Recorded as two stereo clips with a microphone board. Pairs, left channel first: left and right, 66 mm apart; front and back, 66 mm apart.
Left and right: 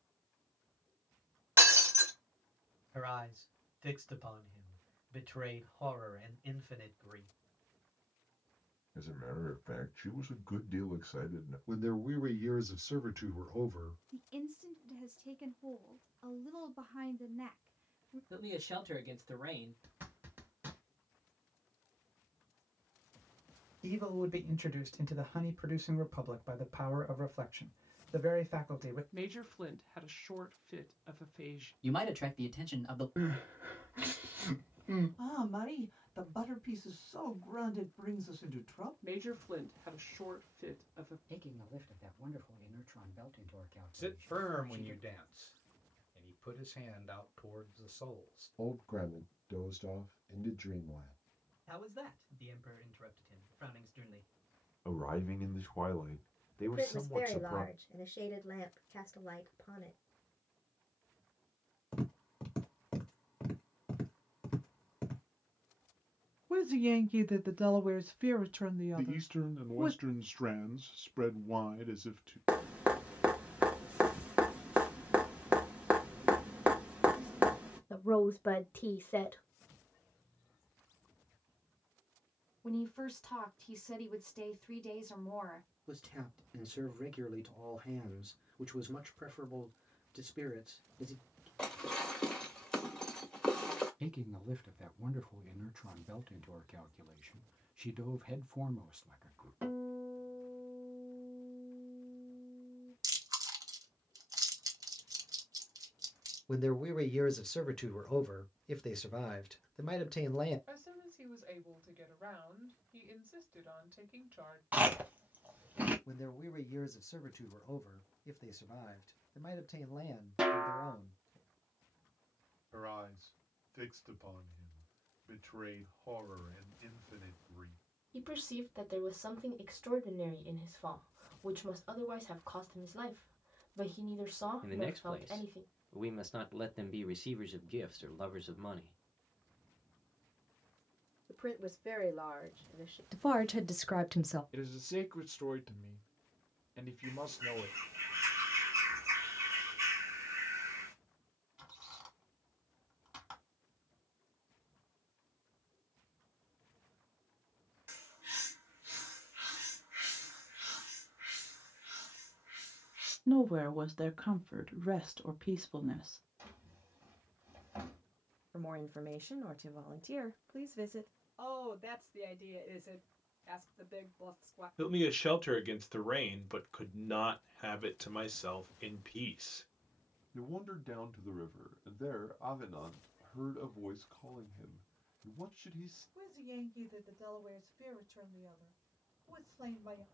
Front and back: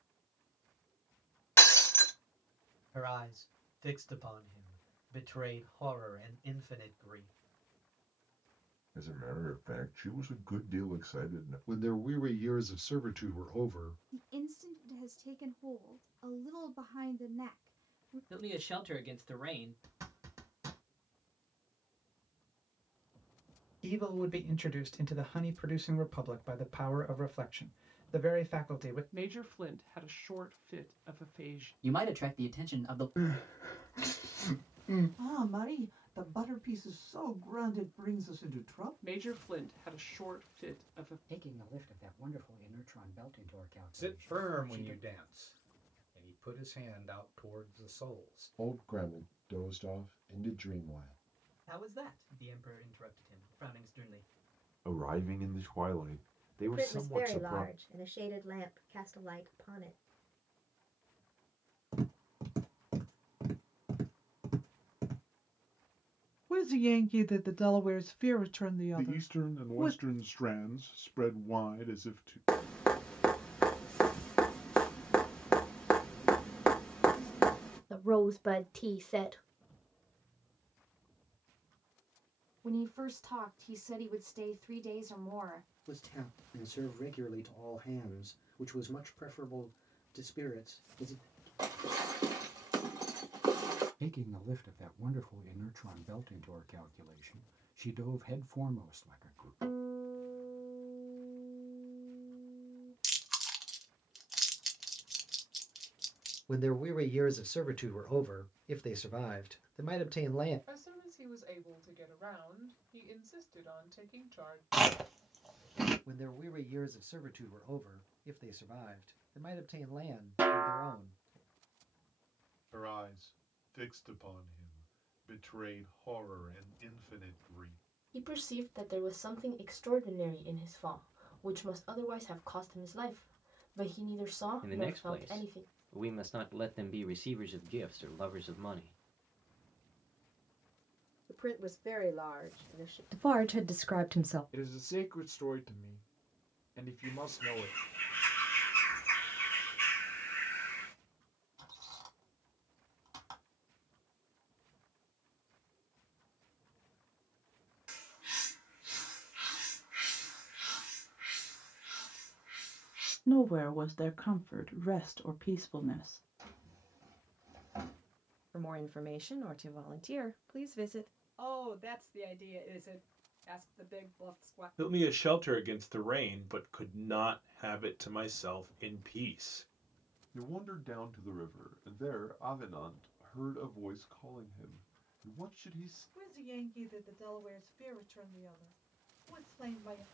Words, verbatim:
Her eyes, fixed upon him, betrayed horror and infinite grief. As a matter of fact, she was a good deal excited. When their weary years of servitude were over, the instant it has taken hold, a little behind the neck. He'll need a shelter against the rain. Evil would be introduced into the honey-producing republic by the power of reflection, the very faculty with... Major Flint had a short fit of aphasia. You might attract the attention of the... mm. Ah, Marie, the butter piece is so grand it brings us into trouble. Major Flint had a short fit of a... Taking the lift of that wonderful inertron belt into our calculation. Sit firm when you dance. And he put his hand out towards the souls. Old Gremlin dozed off into dreamland. How was that? The Emperor interrupted him, frowning sternly. Arriving in the twilight, they were somewhat surprised. The print was very large, and a shaded lamp cast a light upon it. What is a Yankee that the Delawares fear return the other? The eastern and western what? strands spread wide as if to... The rosebud tea set. When he first talked, he said he would stay three days or more. Was tapped and served regularly to all hands, which was much preferable to spirits. As he... Taking the lift of that wonderful inertron belt into her calculation, she dove head foremost like a group. When their weary years of servitude were over, if they survived, they might obtain land. As soon as he was able to get around, he insisted on taking charge. When their weary years of servitude were over, if they survived, they might obtain land of their own. Her eyes, fixed upon him, betrayed horror and infinite grief. He perceived that there was something extraordinary in his fall, which must otherwise have cost him his life, but he neither saw in the nor next felt place, anything. We must not let them be receivers of gifts or lovers of money. The print was very large. And sh- Defarge had described himself. It is a sacred story to me, and if you must know it... Nowhere was there comfort, rest, or peacefulness. For more information or to volunteer, please visit... Oh, that's the idea, is it? Asked the big bluffed squat. Built me a shelter against the rain, but could not have it to myself in peace. He wandered down to the river, and there Avenant heard a voice calling him. And what should he... Where's the Yankee that the Delawares fear return the other? Who was slain by...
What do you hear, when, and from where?
1.6 s breaking glass: 45° right, 1.0 m
2.9 s a man speaking: 155° right, 1.7 m
8.9 s a man speaking: 150° left, 1.4 m
11.7 s a man speaking: 100° right, 1.4 m
14.1 s a woman speaking: 160° right, 0.8 m
18.3 s a man speaking: 105° right, 1.0 m
19.8 s a zipper: 145° right, 0.8 m
23.8 s a man speaking: 100° right, 1.4 m
29.1 s a woman speaking: 160° right, 0.6 m
31.8 s a man speaking: 170° right, 1.6 m
33.2 s crying: 30° right, 0.7 m
35.2 s a woman speaking: 170° left, 1.3 m
39.0 s a woman speaking: 100° right, 1.1 m
41.3 s a man speaking: 140° right, 1.5 m
43.9 s a man speaking: 155° left, 1.2 m
48.6 s a man speaking: 65° left, 0.7 m
51.7 s a man speaking: 160° right, 1.7 m
54.9 s a man speaking: 140° left, 0.6 m
56.6 s a woman speaking: 135° left, 1.4 m
61.9 s tapping: 165° left, 1.1 m
66.5 s a woman speaking: 55° right, 0.5 m
69.0 s a man speaking: 25° right, 0.5 m
72.5 s dripping: 55° right, 0.7 m
77.9 s a woman speaking: 70° left, 0.6 m
82.6 s a woman speaking: 165° left, 1.4 m
85.9 s a man speaking: 15° right, 0.7 m
91.6 s dishes clattering: 170° left, 1.1 m
94.0 s a man speaking: 165° right, 0.6 m
99.6 s a guitar: 150° right, 1.1 m
103.0 s chewing: 95° right, 0.8 m
106.5 s a man speaking: 20° left, 0.8 m
110.7 s a woman speaking: 150° right, 1.6 m
114.7 s chewing: 95° right, 0.6 m
116.1 s a man speaking: 125° left, 0.8 m
120.4 s a snare drum: 150° right, 0.6 m
122.7 s a man speaking: 85° right, 1.5 m
128.1 s a woman speaking: 150° right, 1.6 m
134.6 s a man speaking: 155° right, 0.7 m
141.3 s a woman speaking: 160° right, 1.1 m
143.1 s a woman speaking: straight behind, 0.5 m
144.5 s a man speaking: 5° left, 0.7 m
147.0 s a bird: 55° right, 0.9 m
151.6 s a squeak: 165° right, 1.5 m
157.9 s a bird: 115° right, 1.0 m
163.3 s a woman speaking: 25° right, 0.6 m
166.4 s a drawer: 145° right, 1.5 m
168.5 s a woman speaking: 110° right, 0.6 m
171.4 s a woman speaking: 135° right, 1.1 m
174.8 s a man speaking: 170° left, 0.8 m
180.3 s a man speaking: 35° left, 1.0 m
186.2 s a woman speaking: 80° right, 1.4 m